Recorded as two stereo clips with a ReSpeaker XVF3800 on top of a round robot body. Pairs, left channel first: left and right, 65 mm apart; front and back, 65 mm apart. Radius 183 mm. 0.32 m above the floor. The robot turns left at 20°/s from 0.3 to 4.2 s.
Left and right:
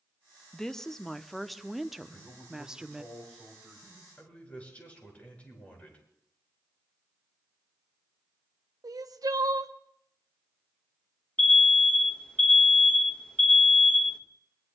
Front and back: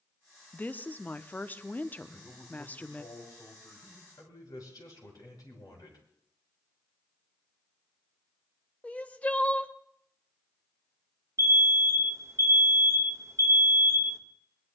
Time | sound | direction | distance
0.5 | a woman speaking | 20° left | 0.9 m
2.0 | a man speaking | 40° left | 3.5 m
4.2 | a man speaking | 20° left | 5.5 m
8.8 | crying | 70° right | 0.8 m
11.4 | an alarm | 160° left | 1.5 m